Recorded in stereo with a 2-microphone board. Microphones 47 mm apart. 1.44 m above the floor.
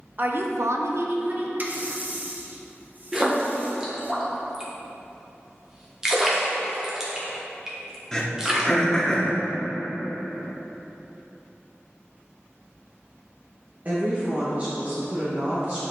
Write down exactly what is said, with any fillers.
Are you fond of eating honey? Every fawn is supposed to put a dog's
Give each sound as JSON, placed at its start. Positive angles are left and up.
{"t": 0.2, "sound": "a woman speaking", "side_deg": -35, "distance_m": 0.9}
{"t": 1.6, "sound": "a running tap", "side_deg": -40, "distance_m": 1.0}
{"t": 3.1, "sound": "a splash", "side_deg": -15, "distance_m": 1.4}
{"t": 8.1, "sound": "throat clearing", "side_deg": 15, "distance_m": 1.3}
{"t": 13.8, "sound": "a woman speaking", "side_deg": -35, "distance_m": 1.3}